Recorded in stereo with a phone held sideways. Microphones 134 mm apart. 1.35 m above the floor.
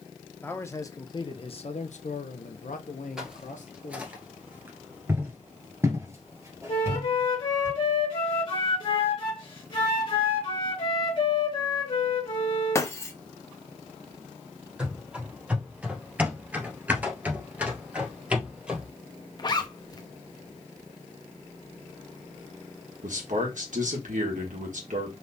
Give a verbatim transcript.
Bowers has completed his southern storeroom and brought the wing across the porch. The sparks disappeared into its dark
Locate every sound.
0.4 s a man speaking: 15° left (ahead or behind), 1.1 m; by 4.2 s 60° left (ahead or behind), 1.4 m
3.2 s footsteps: 5° right (ahead or behind), 1.6 m; by 7.7 s 20° right (ahead or behind), 2 m
6.7 s a flute: 40° left (ahead or behind), 1.8 m
12.8 s breaking glass: 20° left (ahead or behind), 0.9 m
14.8 s running footsteps: 10° right (ahead or behind), 2 m
19.4 s a zipper: 30° left (ahead or behind), 0.7 m
23.0 s a man speaking: 70° right (ahead or behind), 1.5 m